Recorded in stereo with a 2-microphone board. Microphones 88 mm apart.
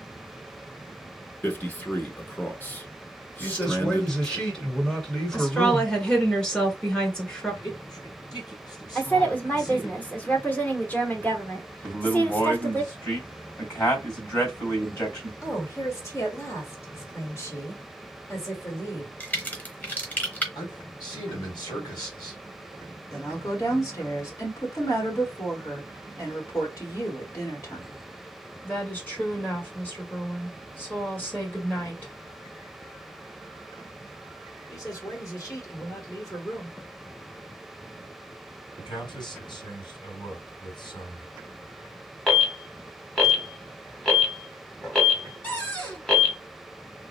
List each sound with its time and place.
1.4 s a man speaking: 20° left (ahead or behind), 0.8 m
3.4 s a man speaking: 5° left (ahead or behind), 1.5 m
5.3 s a woman speaking: 10° left (ahead or behind), 1.7 m
7.6 s a man speaking: 50° left (ahead or behind), 2.5 m
8.9 s a woman speaking: 20° left (ahead or behind), 1.0 m
11.8 s a man speaking: 45° left (ahead or behind), 2.5 m
15.4 s a woman speaking: 30° left (ahead or behind), 1.5 m
19.2 s a crack: 20° left (ahead or behind), 0.9 m
20.6 s a man speaking: 50° left (ahead or behind), 2.5 m
23.1 s a woman speaking: 40° left (ahead or behind), 1.5 m
28.6 s a woman speaking: 20° left (ahead or behind), 1.5 m
34.7 s a man speaking: 40° left (ahead or behind), 1.4 m
38.8 s a man speaking: 55° left (ahead or behind), 3 m
42.3 s an alarm: 5° left (ahead or behind), 1.3 m
45.4 s a cupboard door: 25° left (ahead or behind), 2 m